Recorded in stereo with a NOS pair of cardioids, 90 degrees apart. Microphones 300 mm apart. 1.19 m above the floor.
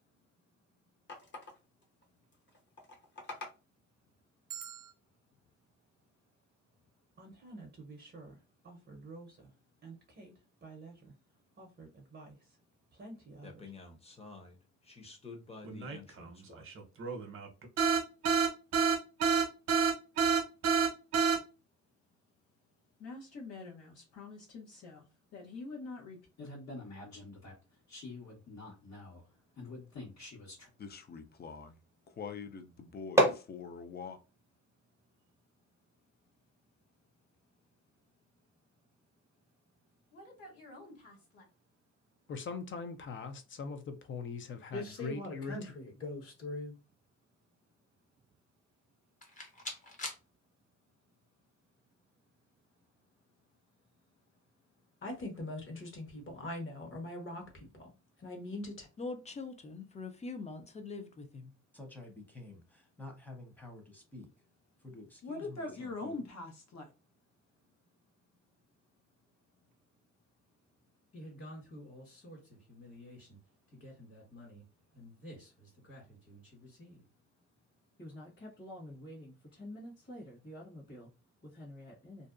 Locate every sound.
1.1 s a running tap: 40° left, 1.0 m
4.5 s a bell: 55° right, 0.7 m
7.2 s a woman speaking: 35° right, 0.7 m
13.4 s a man speaking: 20° left, 0.8 m
15.6 s a man speaking: 45° right, 0.9 m
17.8 s an alarm: 65° right, 0.9 m
23.0 s a woman speaking: 60° left, 0.8 m
26.4 s a man speaking: 65° left, 1.3 m
30.8 s a man speaking: 35° left, 0.5 m
33.2 s hammering: 10° right, 0.7 m
40.1 s a woman speaking: 55° left, 1.6 m
42.3 s a man speaking: 40° left, 0.6 m
44.7 s a man speaking: 50° left, 1.3 m
49.2 s a rattle: 25° left, 0.8 m
55.0 s a woman speaking: 45° left, 1.2 m
59.0 s a woman speaking: 25° left, 0.6 m
61.7 s a man speaking: 5° left, 0.9 m
65.2 s a woman speaking: 60° left, 1.0 m
71.1 s a man speaking: 40° left, 1.6 m
78.0 s a woman speaking: 35° left, 1.2 m